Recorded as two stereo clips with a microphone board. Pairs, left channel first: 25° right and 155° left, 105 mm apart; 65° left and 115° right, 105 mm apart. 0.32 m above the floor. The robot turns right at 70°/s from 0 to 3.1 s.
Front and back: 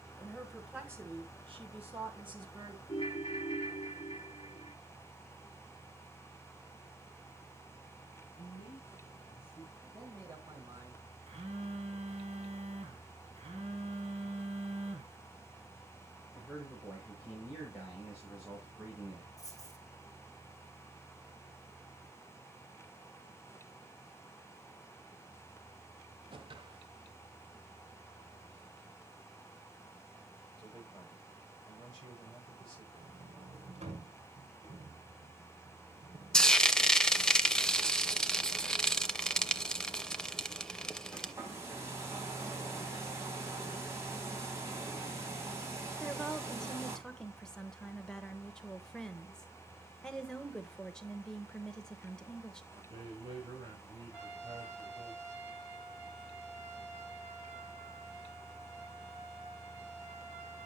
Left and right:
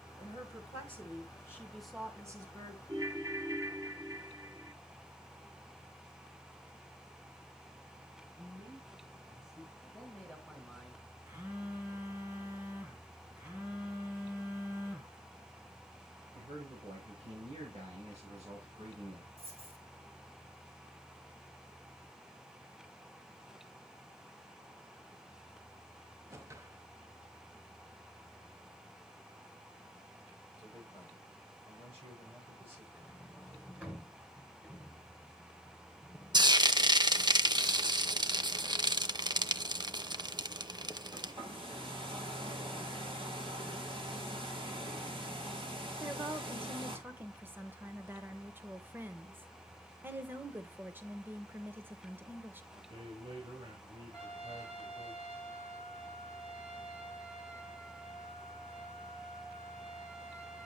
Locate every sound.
0.2 s a woman speaking: 40° left, 2.5 m; by 2.8 s 135° right, 2.5 m
2.9 s a ringtone: 60° right, 1.4 m; by 4.7 s 45° right, 1.4 m
8.3 s a woman speaking: 45° right, 3 m
9.8 s a man speaking: 155° left, 1.9 m
11.3 s a phone buzzing: 175° left, 2 m
16.3 s a man speaking: 120° right, 5.5 m
19.4 s a dropped coin: 80° right, 5 m
26.3 s a whoosh: 170° right, 1.1 m
30.6 s a man speaking: 145° right, 7.5 m
33.0 s a sliding door: 170° left, 1.4 m
36.3 s frying: 100° right, 0.6 m
41.1 s a hair dryer: 140° right, 2.5 m
46.0 s a woman speaking: 95° right, 0.9 m
52.7 s a man speaking: 155° right, 5.5 m
54.1 s a trumpet: 130° right, 7 m